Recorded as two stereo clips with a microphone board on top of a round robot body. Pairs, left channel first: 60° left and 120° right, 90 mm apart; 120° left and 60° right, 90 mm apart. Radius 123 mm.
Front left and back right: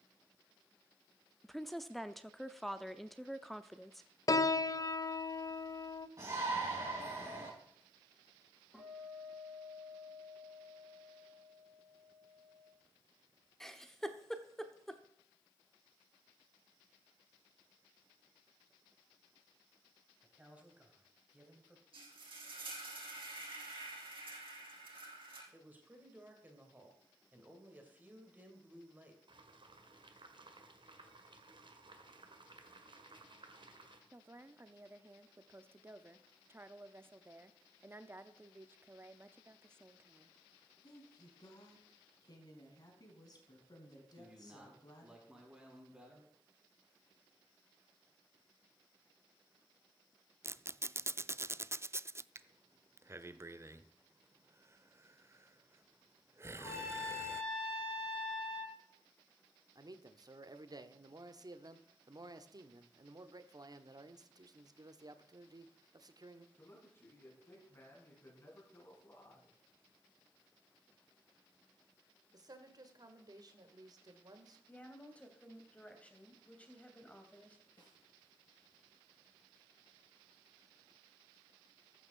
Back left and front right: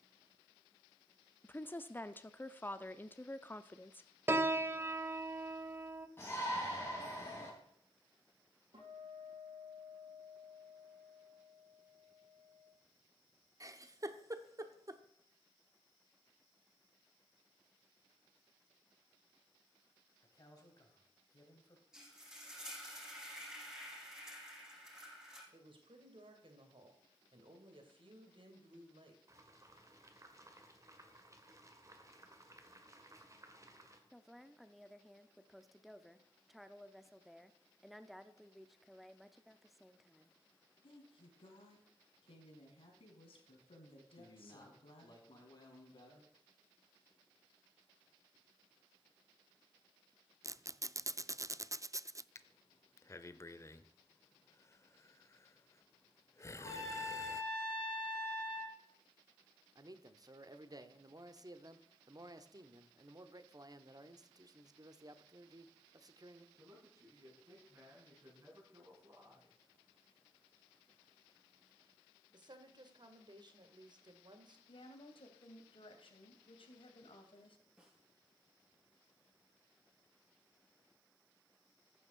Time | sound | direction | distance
1.4 | a woman speaking | 145° left | 0.8 m
4.3 | a piano | 5° left | 0.6 m
6.2 | a shout | 175° right | 4 m
8.7 | a guitar | 30° right | 9 m
13.6 | a giggle | 25° right | 1.4 m
20.2 | a man speaking | 165° left | 3.5 m
21.9 | frying | 145° right | 7 m
25.5 | a woman speaking | 50° right | 2.5 m
29.3 | boiling | 110° right | 2.0 m
34.1 | a woman speaking | 145° right | 1.1 m
40.8 | a woman speaking | 105° left | 4 m
44.1 | a man speaking | 160° left | 5.5 m
50.4 | a squeak | 80° right | 0.5 m
52.4 | breathing | straight behind | 0.7 m
56.5 | a trumpet | 95° left | 4.5 m
59.8 | a man speaking | 90° right | 1.2 m
66.5 | a man speaking | 5° right | 5.5 m
72.3 | a woman speaking | 85° right | 2.5 m
74.7 | a woman speaking | 135° left | 3 m
77.8 | a snare drum | 20° left | 9.5 m